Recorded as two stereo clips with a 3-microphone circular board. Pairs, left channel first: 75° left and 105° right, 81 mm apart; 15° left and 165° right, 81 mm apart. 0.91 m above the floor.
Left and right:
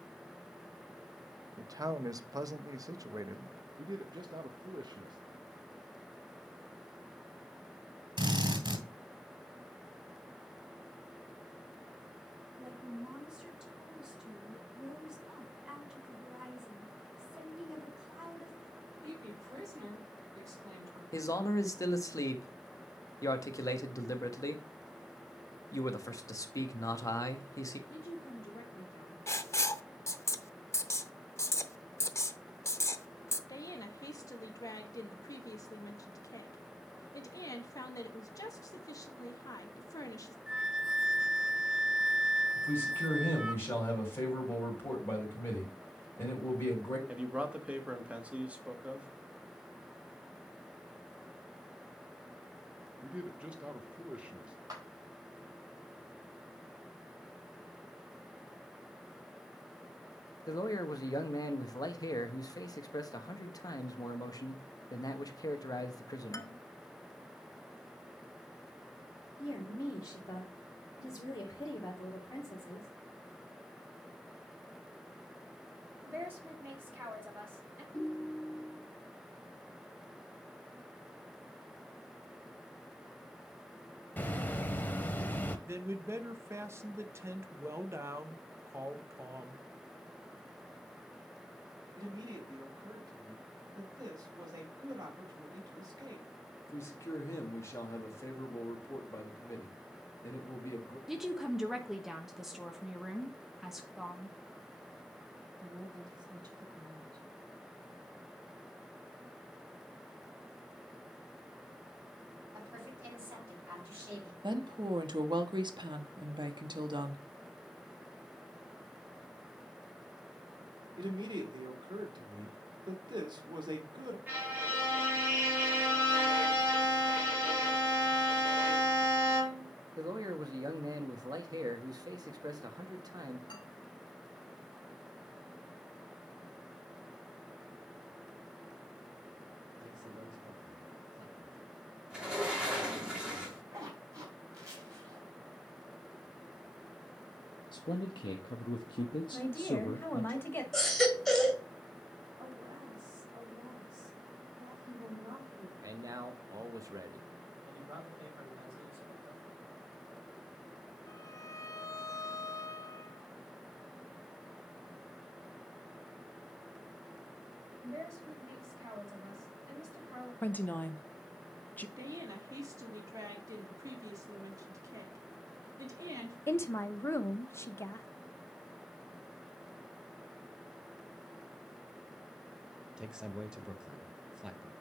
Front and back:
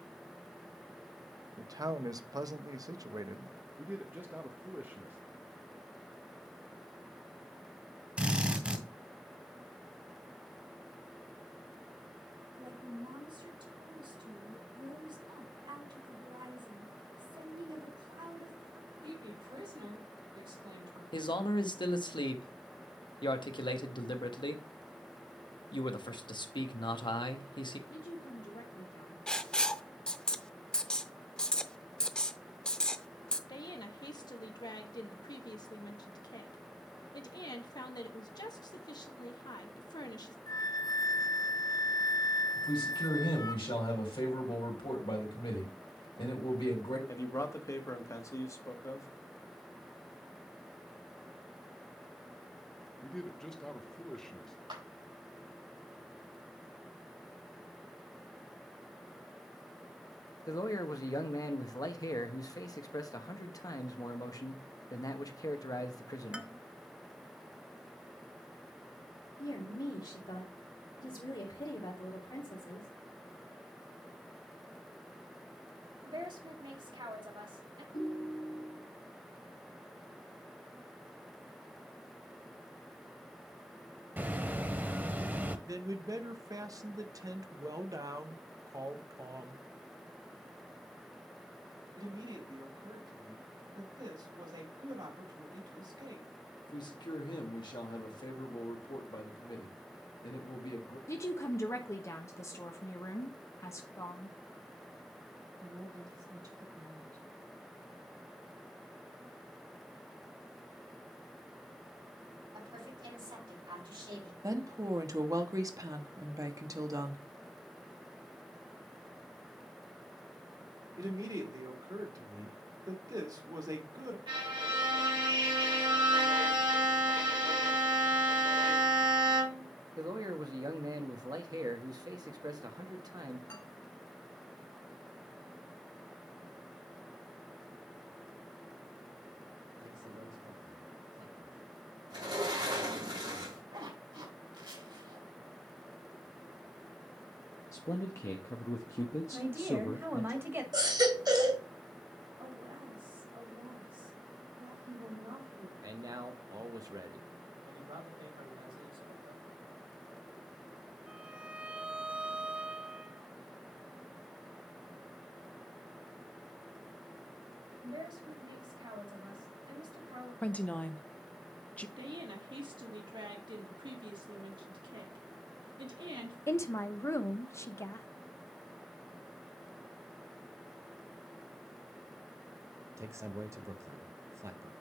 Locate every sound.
1.6 s a man speaking: 135° right, 0.7 m
3.8 s a man speaking: 100° right, 0.7 m
8.2 s a drill: 90° right, 1.8 m
12.6 s a woman speaking: 175° left, 3.5 m
19.0 s a woman speaking: 150° right, 5 m
21.1 s a man speaking: 30° left, 1.1 m
27.9 s a woman speaking: 25° left, 2.5 m
29.3 s writing: 90° left, 0.6 m
33.5 s a woman speaking: 35° left, 1.3 m
40.5 s a flute: 25° right, 0.5 m
42.5 s a man speaking: 15° left, 3 m
47.1 s a man speaking: 30° right, 1.4 m
53.0 s a man speaking: 55° right, 0.8 m
54.7 s a clap: 150° right, 3.5 m
60.5 s a man speaking: 45° left, 1.1 m
66.3 s a man speaking: 120° left, 0.9 m
69.4 s a woman speaking: 30° left, 2.5 m
76.0 s a woman speaking: 170° right, 3.5 m
77.9 s a ringtone: 10° left, 3 m
84.2 s a bird: 135° left, 0.9 m
85.7 s a man speaking: 150° right, 0.8 m
92.0 s a man speaking: 145° right, 4 m
96.6 s a man speaking: 25° left, 1.9 m
101.1 s a woman speaking: 20° right, 1.0 m
105.6 s a woman speaking: 130° right, 3.5 m
112.5 s a woman speaking: 165° right, 5 m
114.4 s a woman speaking: 120° right, 1.2 m
121.0 s a man speaking: 125° right, 2 m
124.3 s a violin: 170° right, 3 m
130.0 s a man speaking: 135° right, 1.4 m
133.5 s a man speaking: 65° left, 2 m
139.8 s a man speaking: 145° right, 3 m
142.1 s a sliding door: 175° left, 2.5 m
143.7 s a zipper: 155° right, 3.5 m
147.7 s a man speaking: 65° left, 0.8 m
149.3 s a woman speaking: 135° left, 1.8 m
150.7 s a baby crying: 160° left, 2.5 m
152.4 s a woman speaking: 145° right, 1.9 m
155.8 s a man speaking: 140° right, 1.0 m
157.7 s a man speaking: 165° right, 5.5 m
161.1 s a violin: 120° left, 0.7 m
167.8 s a woman speaking: 160° right, 5.5 m
170.4 s a woman speaking: 55° left, 0.7 m
172.0 s a woman speaking: 150° right, 1.6 m
176.5 s a woman speaking: 45° left, 0.7 m
183.0 s a man speaking: straight behind, 0.9 m